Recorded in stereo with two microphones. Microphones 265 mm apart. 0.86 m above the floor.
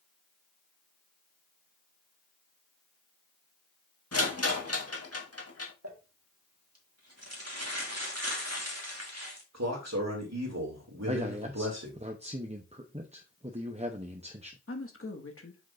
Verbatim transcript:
Clocks are an evil, women a blessing. Without seeming impertinent, whether you have any intention. I must go, Richard.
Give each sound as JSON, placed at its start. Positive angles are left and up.
{"t": 4.1, "sound": "a rattle", "side_deg": 65, "distance_m": 1.5}
{"t": 5.8, "sound": "crumpling", "side_deg": -70, "distance_m": 2.0}
{"t": 9.5, "sound": "a man speaking", "side_deg": -80, "distance_m": 2.5}
{"t": 11.0, "sound": "a man speaking", "side_deg": -25, "distance_m": 0.7}
{"t": 14.7, "sound": "a woman speaking", "side_deg": 55, "distance_m": 1.4}